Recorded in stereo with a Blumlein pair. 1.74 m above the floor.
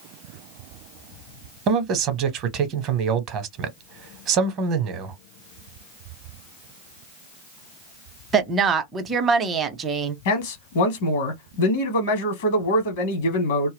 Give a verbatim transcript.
Some of the subjects were taken from the Old Testament, some from the New. But not with your money, Aunt Jane. Hence, once more, the need of a measure for the worth of any given mode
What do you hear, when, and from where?
1.7 s a man speaking: 35° right, 0.8 m
8.3 s a woman speaking: 20° right, 0.7 m
10.2 s a man speaking: 60° left, 0.9 m